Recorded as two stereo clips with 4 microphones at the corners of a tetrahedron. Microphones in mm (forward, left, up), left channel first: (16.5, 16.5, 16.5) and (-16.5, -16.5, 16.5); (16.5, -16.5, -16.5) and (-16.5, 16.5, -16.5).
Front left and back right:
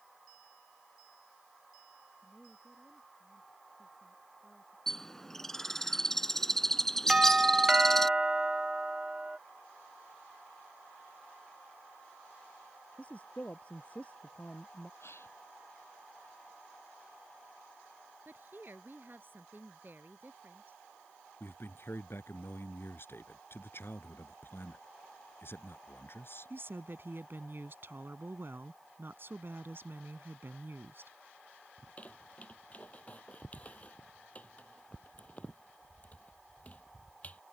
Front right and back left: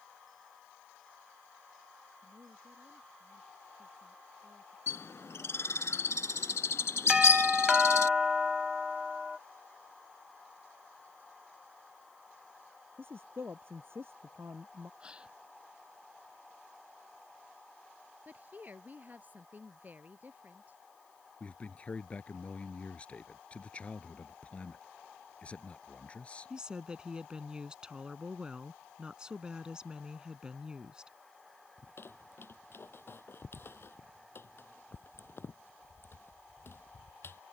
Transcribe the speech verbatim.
This is Philip's insisted upon. But here we have something very different. We've been carried back a million years, David, to the childhood of a planet. Is it not wondrous? He said that he had been used tolerable well, not so bad as many had been used.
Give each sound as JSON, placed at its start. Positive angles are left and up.
{"t": 2.2, "sound": "a woman speaking", "azimuth_deg": 130}
{"t": 4.9, "sound": "a bird", "azimuth_deg": -35}
{"t": 7.1, "sound": "a doorbell", "azimuth_deg": -170}
{"t": 13.0, "sound": "a woman speaking", "azimuth_deg": 105}
{"t": 15.0, "sound": "a gasp", "azimuth_deg": 65}
{"t": 18.2, "sound": "a woman speaking", "azimuth_deg": -175}
{"t": 21.4, "sound": "a man speaking", "azimuth_deg": 15}
{"t": 26.5, "sound": "a woman speaking", "azimuth_deg": -155}
{"t": 31.8, "sound": "a squeak", "azimuth_deg": -15}